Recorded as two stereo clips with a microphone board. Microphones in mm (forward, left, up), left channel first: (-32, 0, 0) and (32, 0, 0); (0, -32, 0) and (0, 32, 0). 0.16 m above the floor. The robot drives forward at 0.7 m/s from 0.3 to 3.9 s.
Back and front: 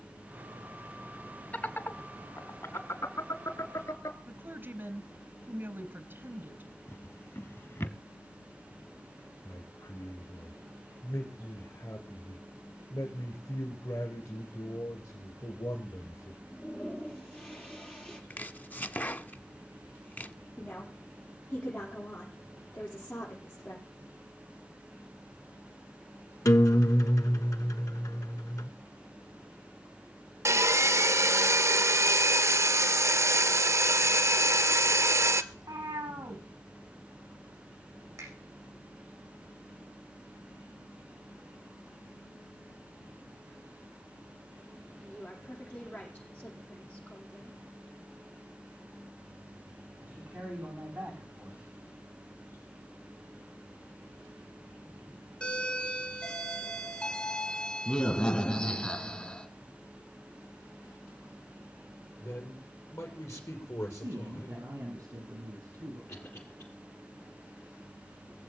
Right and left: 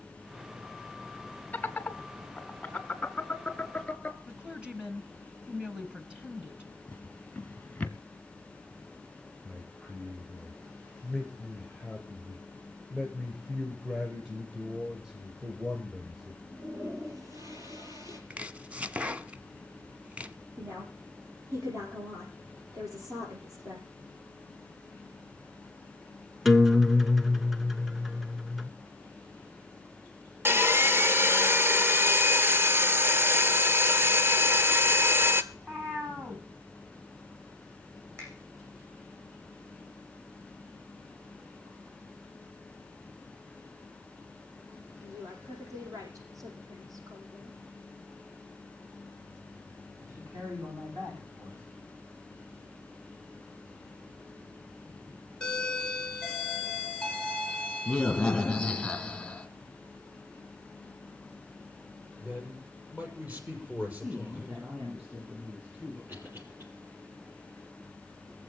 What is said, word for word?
The clergyman who merely pretended. I pray, Lord, make me happy. Let me feel gratitude towards you for wonders. No, he could not go on. There was a sob in his throat. Perfectly right, said the prince, coldly. I should carry you on my back, of course. You have a visitor. Then, might we speak for us a few minutes? I understood what you were speaking.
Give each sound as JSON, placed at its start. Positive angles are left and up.
{"t": 1.5, "sound": "laughter", "azimuth_deg": -135, "distance_m": 1.5}
{"t": 4.3, "sound": "a woman speaking", "azimuth_deg": 20, "distance_m": 1.3}
{"t": 6.9, "sound": "a drawer", "azimuth_deg": -155, "distance_m": 1.1}
{"t": 9.4, "sound": "a man speaking", "azimuth_deg": 170, "distance_m": 2.0}
{"t": 16.4, "sound": "a toilet flushing", "azimuth_deg": 110, "distance_m": 4.5}
{"t": 18.3, "sound": "chopping", "azimuth_deg": 140, "distance_m": 0.6}
{"t": 20.6, "sound": "a woman speaking", "azimuth_deg": 125, "distance_m": 5.0}
{"t": 26.4, "sound": "a guitar", "azimuth_deg": 175, "distance_m": 0.8}
{"t": 30.4, "sound": "sawing", "azimuth_deg": 35, "distance_m": 1.0}
{"t": 35.5, "sound": "a cat meowing", "azimuth_deg": 30, "distance_m": 5.5}
{"t": 38.2, "sound": "a finger snap", "azimuth_deg": 40, "distance_m": 9.5}
{"t": 45.0, "sound": "a woman speaking", "azimuth_deg": 115, "distance_m": 6.0}
{"t": 50.0, "sound": "a man speaking", "azimuth_deg": 70, "distance_m": 8.5}
{"t": 55.4, "sound": "a doorbell", "azimuth_deg": -160, "distance_m": 2.0}
{"t": 62.2, "sound": "a man speaking", "azimuth_deg": 155, "distance_m": 5.5}
{"t": 64.0, "sound": "a man speaking", "azimuth_deg": 25, "distance_m": 5.5}
{"t": 66.1, "sound": "a cough", "azimuth_deg": 140, "distance_m": 4.5}